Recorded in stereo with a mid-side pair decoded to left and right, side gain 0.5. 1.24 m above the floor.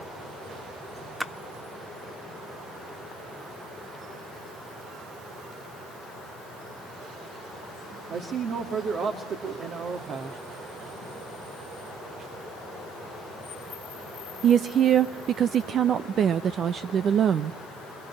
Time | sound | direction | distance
1.2 | a splash | 10° right | 1.2 m
8.1 | a man speaking | 60° right | 2 m
14.4 | a woman speaking | 55° right | 0.6 m